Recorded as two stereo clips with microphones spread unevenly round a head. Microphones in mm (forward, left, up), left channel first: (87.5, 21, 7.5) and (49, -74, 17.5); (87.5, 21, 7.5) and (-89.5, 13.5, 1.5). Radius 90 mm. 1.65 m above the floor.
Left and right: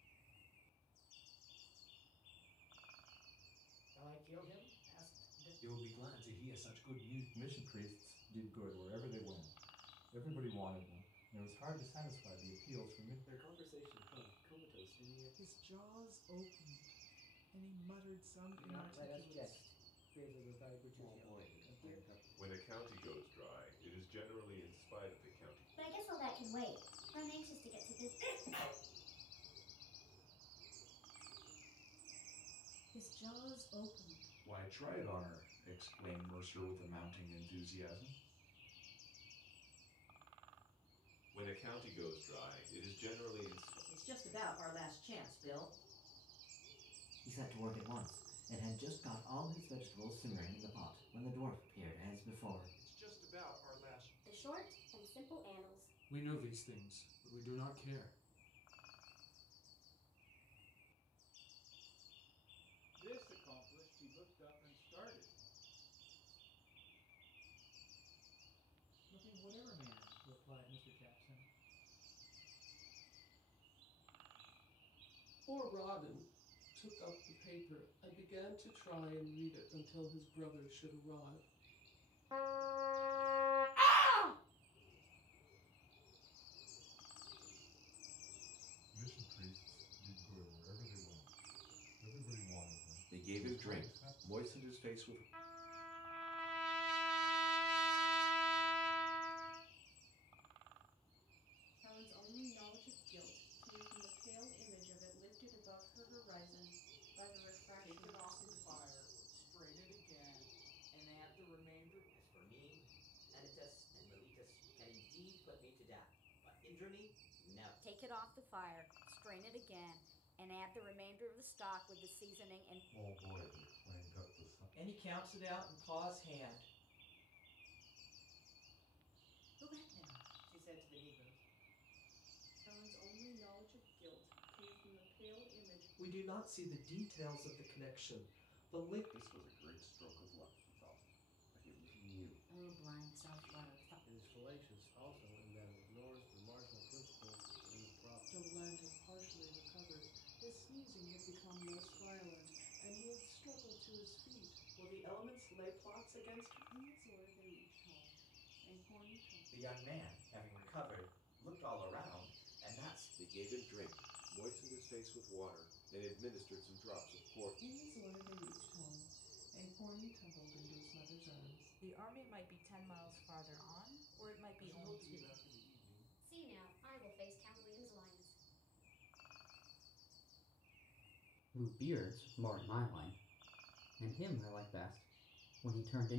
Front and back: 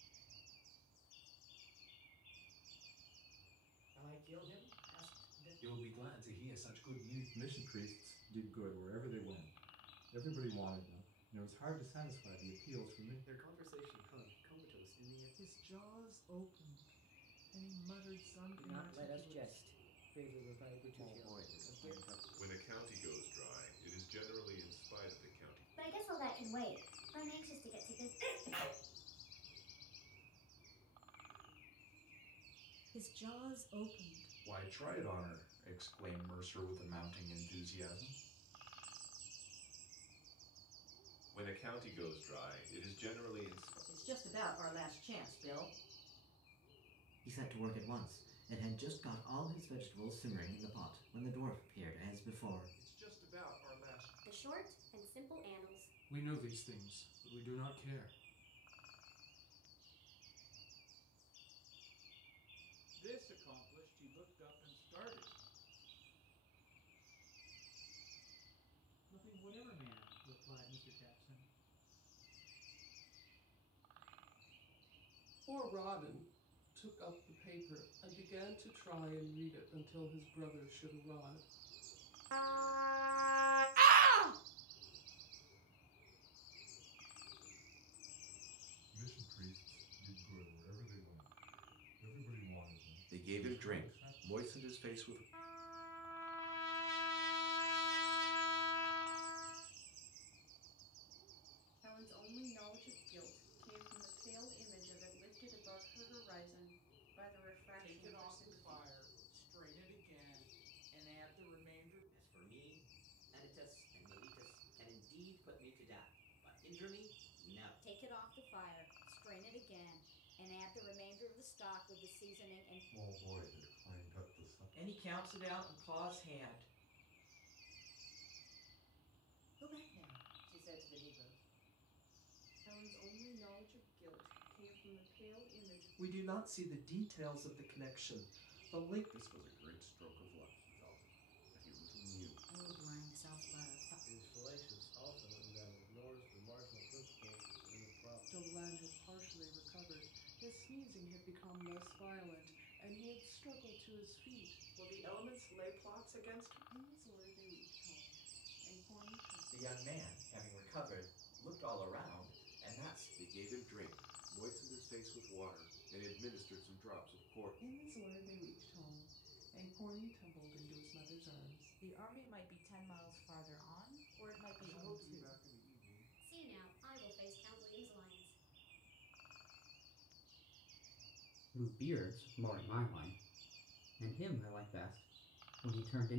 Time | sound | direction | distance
4.0 | a man speaking | 110° left | 3 m
5.6 | a man speaking | 100° left | 2.5 m
7.3 | a man speaking | 175° right | 1.2 m
13.3 | a man speaking | 155° left | 1.1 m
15.4 | a woman speaking | 95° right | 0.5 m
18.6 | a man speaking | 125° left | 0.7 m
21.0 | a man speaking | 105° left | 0.7 m
22.4 | a man speaking | 150° left | 1.2 m
25.8 | a woman speaking | 80° left | 1.4 m
28.2 | a sneeze | 90° left | 2.0 m
32.9 | a woman speaking | 120° left | 0.6 m
34.5 | a man speaking | 90° left | 2.5 m
41.3 | a man speaking | 90° left | 2.5 m
43.9 | a man speaking | 125° left | 1.1 m
47.2 | a man speaking | 165° right | 1.4 m
52.8 | a man speaking | 110° right | 1.3 m
54.2 | a woman speaking | 150° left | 1.1 m
56.1 | a man speaking | 65° left | 1.3 m
63.0 | a man speaking | 150° left | 0.9 m
69.1 | a man speaking | 70° left | 1.4 m
75.5 | a woman speaking | 105° left | 3 m
82.3 | a trumpet | 175° left | 0.5 m
83.8 | a scream | 155° left | 0.6 m
88.9 | a man speaking | 135° right | 1.6 m
93.1 | a man speaking | 145° right | 0.8 m
95.3 | a trumpet | 50° right | 0.7 m
101.8 | a woman speaking | 90° left | 1.8 m
107.8 | a woman speaking | 130° left | 1.5 m
112.1 | a man speaking | 105° left | 1.3 m
117.8 | a woman speaking | 45° right | 0.5 m
122.9 | a man speaking | 115° left | 2.5 m
124.8 | a man speaking | 80° left | 1.1 m
129.6 | a man speaking | 115° right | 1.5 m
132.7 | a woman speaking | 95° right | 1.1 m
136.0 | a man speaking | 105° left | 1.2 m
139.1 | a man speaking | 140° left | 1.0 m
142.5 | a woman speaking | 155° left | 0.8 m
144.1 | a man speaking | 95° right | 1.3 m
148.3 | a woman speaking | 100° left | 1.0 m
154.8 | a woman speaking | 125° left | 1.9 m
156.7 | a woman speaking | 90° left | 2.5 m
159.5 | a man speaking | 115° left | 3 m
163.2 | a man speaking | 80° left | 2 m
167.6 | a woman speaking | 80° left | 1.3 m
171.8 | a woman speaking | 65° right | 0.7 m
174.6 | a man speaking | 110° left | 1.9 m
176.2 | a woman speaking | 145° right | 1.4 m
181.5 | a man speaking | 35° left | 0.6 m